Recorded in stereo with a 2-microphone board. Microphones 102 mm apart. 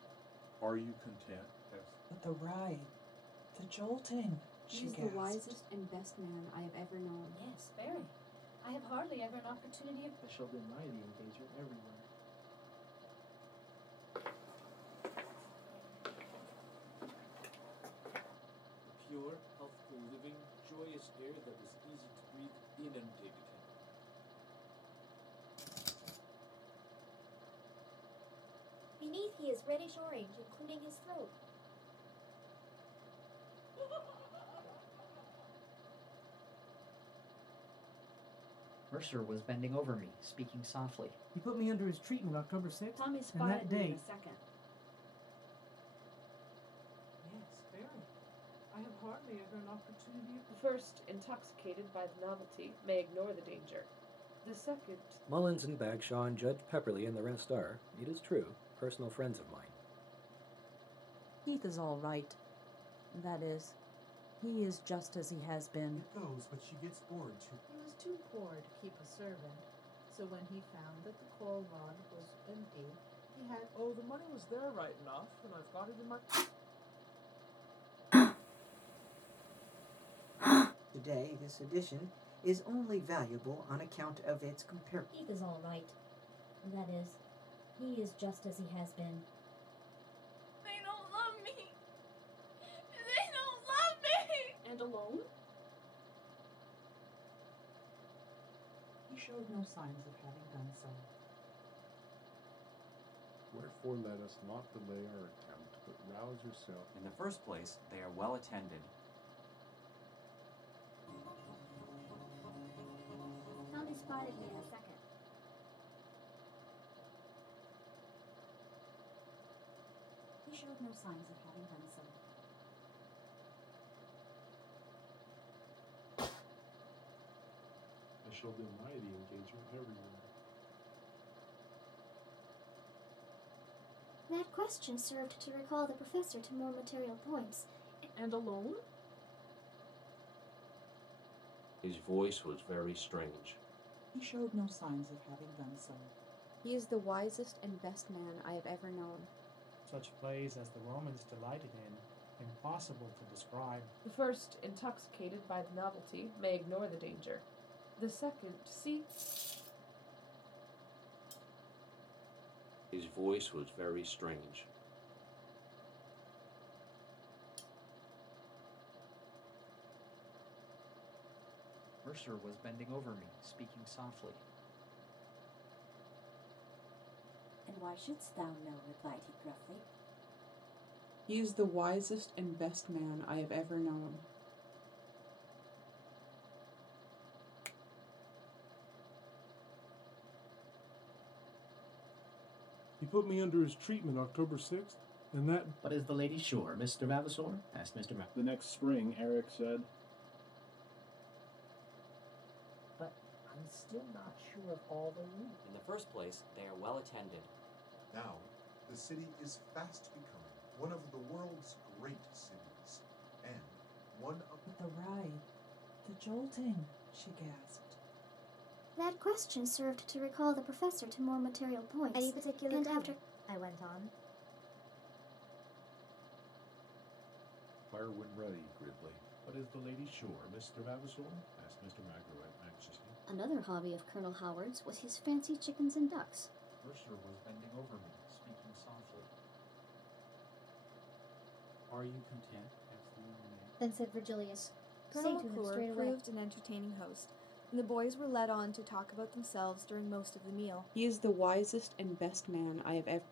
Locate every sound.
0.6 s a man speaking: 30° left (ahead or behind), 0.7 m; by 2.0 s 35° left (ahead or behind), 1.5 m
2.1 s a woman speaking: 65° left (ahead or behind), 2.0 m
4.7 s a woman speaking: 45° left (ahead or behind), 2.5 m
7.3 s a woman speaking: 50° left (ahead or behind), 2.5 m
10.2 s a man speaking: 50° left (ahead or behind), 1.3 m
14.2 s footsteps: 40° right (ahead or behind), 1.5 m; by 18.4 s 20° left (ahead or behind), 2 m
18.9 s a man speaking: 55° left (ahead or behind), 1.6 m
25.6 s scissors: 30° left (ahead or behind), 0.9 m
29.0 s a woman speaking: 55° right (ahead or behind), 1.2 m
33.8 s laughter: 60° left (ahead or behind), 2.5 m
38.9 s a man speaking: 10° right (ahead or behind), 1.0 m
41.4 s a man speaking: 35° left (ahead or behind), 1.0 m
43.0 s a woman speaking: 70° left (ahead or behind), 1.3 m
47.2 s a woman speaking: 20° left (ahead or behind), 1.5 m
50.5 s a woman speaking: 70° right (ahead or behind), 1.1 m
55.3 s a man speaking: 20° right (ahead or behind), 0.5 m
61.5 s a woman speaking: 30° left (ahead or behind), 0.5 m
66.0 s a man speaking: 50° left (ahead or behind), 2.5 m
67.7 s a woman speaking: 40° right (ahead or behind), 1.4 m
73.8 s a woman speaking: 50° left (ahead or behind), 0.9 m
76.3 s tape being pulled: 35° right (ahead or behind), 0.6 m
78.1 s a gasp: 20° left (ahead or behind), 0.6 m
80.9 s a man speaking: 30° right (ahead or behind), 1.1 m
85.1 s a woman speaking: 80° left, 1.4 m
90.7 s crying: 15° left (ahead or behind), 1.0 m
94.6 s a woman speaking: 70° left (ahead or behind), 1.2 m
99.1 s a woman speaking: 10° right (ahead or behind), 1.2 m
103.5 s a man speaking: 45° right (ahead or behind), 0.7 m
106.9 s a man speaking: 25° left (ahead or behind), 1.3 m
111.1 s a guitar: 70° left (ahead or behind), 1.3 m
113.7 s a woman speaking: 40° left (ahead or behind), 1.7 m
120.5 s a woman speaking: 55° left (ahead or behind), 1.6 m
126.2 s a gunshot: 45° left (ahead or behind), 1.2 m
128.2 s a man speaking: 75° left (ahead or behind), 2 m
134.3 s a woman speaking: 50° left (ahead or behind), 2 m
138.2 s a woman speaking: 40° left (ahead or behind), 0.9 m
141.8 s a man speaking: 70° left (ahead or behind), 1.4 m
144.1 s a woman speaking: 65° right (ahead or behind), 1.1 m
146.6 s a woman speaking: 40° left (ahead or behind), 0.6 m
149.9 s a man speaking: 75° right (ahead or behind), 1.0 m
154.1 s a woman speaking: 55° left (ahead or behind), 1.1 m
159.1 s a dropped coin: 45° right (ahead or behind), 1.6 m
161.3 s cutlery clinking: 75° left (ahead or behind), 2.0 m
162.9 s a man speaking: 65° right (ahead or behind), 1.0 m
167.6 s cutlery clinking: 45° right (ahead or behind), 0.7 m
172.0 s a man speaking: 5° left (ahead or behind), 1.0 m
177.7 s a woman speaking: 55° left (ahead or behind), 2.0 m
181.3 s a woman speaking: 55° right (ahead or behind), 0.8 m
187.7 s a finger snap: 20° left (ahead or behind), 0.6 m
193.0 s a man speaking: 65° left (ahead or behind), 0.5 m
195.8 s a man speaking: 45° right (ahead or behind), 1.1 m
198.3 s a man speaking: 80° left, 2.0 m
203.0 s a man speaking: 40° left (ahead or behind), 1.3 m
205.6 s a man speaking: 65° left (ahead or behind), 0.7 m
208.1 s a man speaking: 30° left (ahead or behind), 1.8 m
214.7 s a woman speaking: 45° left (ahead or behind), 1.3 m
219.0 s a woman speaking: 30° right (ahead or behind), 0.7 m
222.1 s a woman speaking: 35° left (ahead or behind), 0.7 m
227.9 s a man speaking: 40° right (ahead or behind), 0.8 m
229.4 s a man speaking: 75° left (ahead or behind), 2.5 m
233.3 s a woman speaking: 40° right (ahead or behind), 0.6 m
236.8 s a man speaking: 70° left (ahead or behind), 2 m
241.9 s a man speaking: 55° left (ahead or behind), 2.5 m
243.8 s a woman speaking: 40° left (ahead or behind), 1.4 m
245.1 s a woman speaking: 50° left (ahead or behind), 0.5 m
250.9 s a woman speaking: 85° left, 0.5 m